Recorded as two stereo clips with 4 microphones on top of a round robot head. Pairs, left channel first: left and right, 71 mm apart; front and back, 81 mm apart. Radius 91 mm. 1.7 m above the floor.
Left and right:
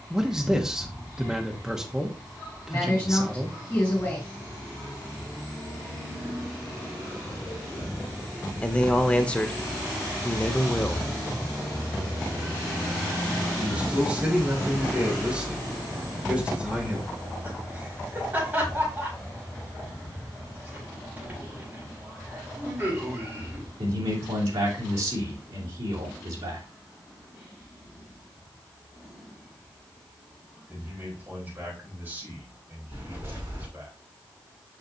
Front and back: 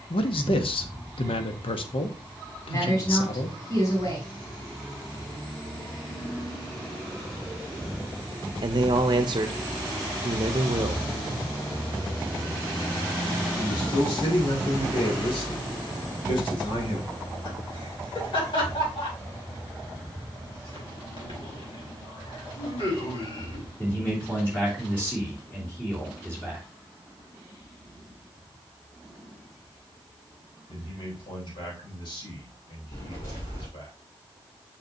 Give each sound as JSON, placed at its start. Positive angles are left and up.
{"t": 0.1, "sound": "a man speaking", "azimuth_deg": -5, "distance_m": 0.8}
{"t": 2.7, "sound": "a woman speaking", "azimuth_deg": 45, "distance_m": 3.5}
{"t": 8.6, "sound": "a man speaking", "azimuth_deg": 160, "distance_m": 0.7}
{"t": 13.6, "sound": "a man speaking", "azimuth_deg": -15, "distance_m": 2.5}
{"t": 17.1, "sound": "laughter", "azimuth_deg": -25, "distance_m": 4.5}
{"t": 23.8, "sound": "a man speaking", "azimuth_deg": -70, "distance_m": 2.5}
{"t": 30.7, "sound": "a man speaking", "azimuth_deg": -25, "distance_m": 4.0}
{"t": 32.9, "sound": "footsteps", "azimuth_deg": -35, "distance_m": 5.0}